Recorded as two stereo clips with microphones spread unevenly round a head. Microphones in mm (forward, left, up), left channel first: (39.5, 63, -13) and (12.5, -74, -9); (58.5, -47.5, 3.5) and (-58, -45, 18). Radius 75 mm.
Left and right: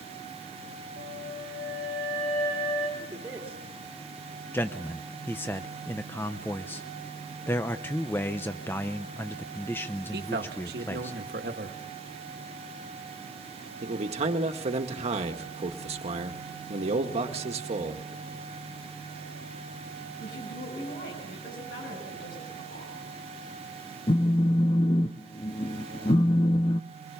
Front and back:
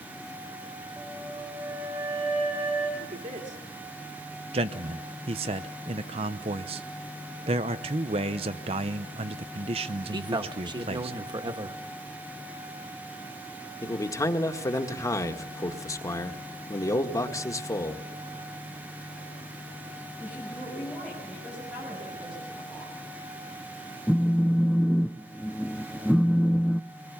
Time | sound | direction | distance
1.0 | a flute | 100° left | 5 m
3.0 | a woman speaking | 175° right | 3 m
4.5 | a man speaking | 150° left | 0.8 m
10.1 | a man speaking | 130° right | 1.6 m
13.8 | a man speaking | 60° right | 1.8 m
20.2 | a woman speaking | 90° left | 7 m
24.1 | a phone buzzing | 100° left | 0.5 m